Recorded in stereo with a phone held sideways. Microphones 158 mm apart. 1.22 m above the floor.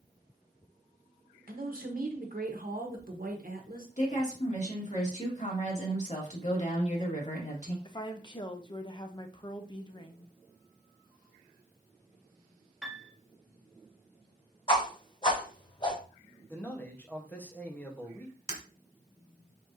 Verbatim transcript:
And those who meet in the great hall with the white atlas. Dick asked permission for his two comrades and himself to go down near the river and obtain. If I am killed, you are to have my pearl bead ring. The knowledge of this amiable weep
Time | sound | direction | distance
1.5 | a man speaking | 65° right (ahead or behind) | 1.1 m
4.0 | a woman speaking | 50° left (ahead or behind) | 1.8 m
7.8 | a woman speaking | 30° left (ahead or behind) | 0.6 m
12.8 | a piano | centre (ahead or behind) | 0.7 m
14.7 | a whoosh | 30° left (ahead or behind) | 0.9 m
16.5 | a man speaking | 10° left (ahead or behind) | 1.0 m
18.5 | breaking glass | 40° right (ahead or behind) | 1.5 m